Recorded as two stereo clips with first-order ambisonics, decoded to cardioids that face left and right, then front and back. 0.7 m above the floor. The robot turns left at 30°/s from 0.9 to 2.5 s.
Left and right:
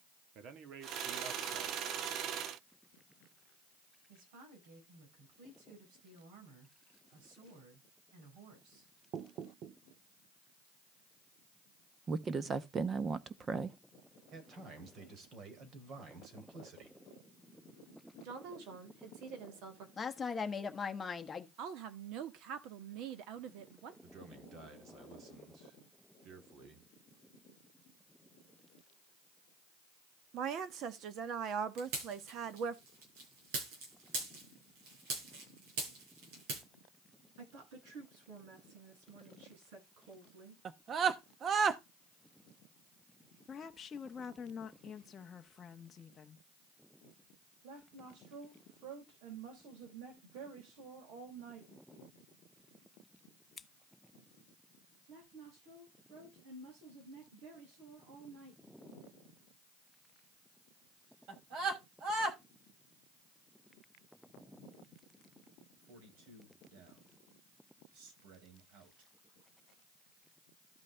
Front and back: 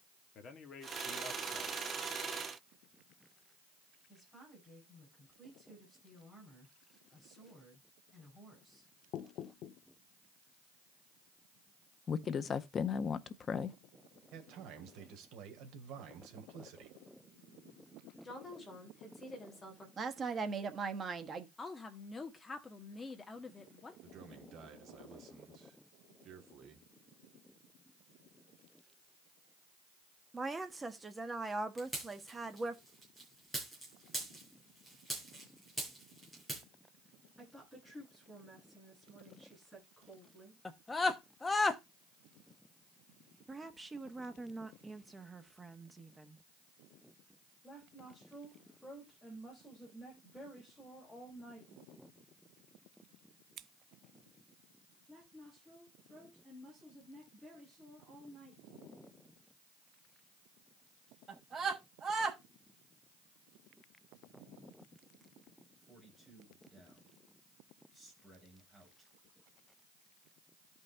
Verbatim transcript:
At any rate, he left. His father gave him a complete suit of steel armor, a sword, and a horse. Wicked as I've been, I want to pray. At times, they display a divine simplicity. Jean Valjean had seated himself on... Last night I made up my mind. I... I'll have no capital made out of it. What? The drumming died as I listened, fearfully. My ancestors and I, our birthplace had where... I thought the troops were massing this morning, she said coldly. Ah! Ah! Perhaps she would rather not answer her friends, even. Left nostril, throat, and muscles of neck very sore all night. Left nostril, throat, and muscles of neck very sore all night. Ah, ah, ah! forty-two down. Spreading out.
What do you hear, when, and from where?
0.3 s a man speaking: 50° right, 1.5 m; by 1.8 s 80° right, 1.5 m
4.1 s a woman speaking: 90° right, 7 m
9.1 s knocking: 45° right, 0.8 m
12.1 s a woman speaking: 40° right, 0.6 m
14.3 s a man speaking: 145° right, 2.5 m
18.2 s a woman speaking: 75° right, 3 m
20.0 s a woman speaking: 145° left, 1.1 m
21.6 s a woman speaking: 75° right, 1.3 m
24.0 s a man speaking: 140° right, 2 m
30.3 s a woman speaking: 105° right, 1.0 m
31.8 s a pop: 90° right, 9.5 m
37.4 s a woman speaking: 90° right, 10 m
40.6 s a scream: 65° right, 0.6 m
43.5 s a woman speaking: 120° left, 0.6 m
47.6 s a woman speaking: 85° right, 4 m
53.6 s scissors: 160° left, 0.5 m
55.1 s a woman speaking: 90° right, 8.5 m
61.3 s a scream: 115° right, 4.5 m
65.8 s a man speaking: 95° right, 4.5 m